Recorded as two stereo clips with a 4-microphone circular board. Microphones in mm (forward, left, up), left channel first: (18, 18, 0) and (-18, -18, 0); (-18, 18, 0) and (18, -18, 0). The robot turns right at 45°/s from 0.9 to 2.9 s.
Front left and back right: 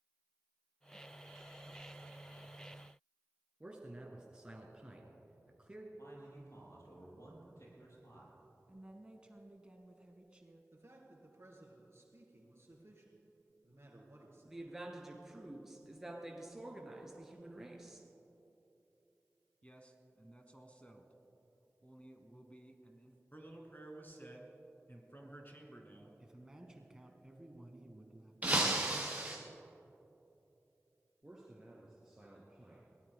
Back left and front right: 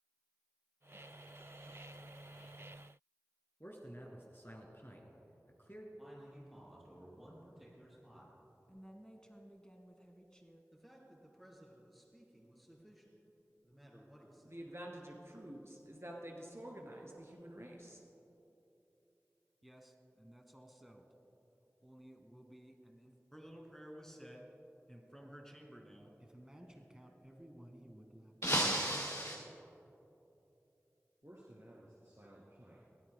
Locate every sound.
3.6 s a man speaking: 160° left, 1.9 m
6.0 s a man speaking: 45° left, 5.5 m
8.7 s a woman speaking: 170° right, 1.1 m
10.7 s a man speaking: 135° right, 3 m
14.4 s a woman speaking: 55° right, 2.5 m
19.6 s a man speaking: 40° left, 1.1 m
23.3 s a man speaking: 60° left, 1.9 m
26.2 s a man speaking: 85° right, 1.4 m
28.4 s breaking glass: 165° left, 2.5 m
31.2 s a man speaking: 55° right, 2.5 m